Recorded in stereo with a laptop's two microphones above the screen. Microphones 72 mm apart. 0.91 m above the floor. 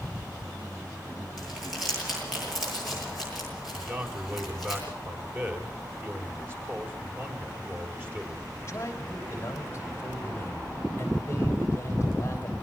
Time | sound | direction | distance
1.4 | crumpling | 5° right (ahead or behind) | 8.5 m
3.8 | a man speaking | 30° right (ahead or behind) | 4 m
8.6 | a man speaking | 35° left (ahead or behind) | 3 m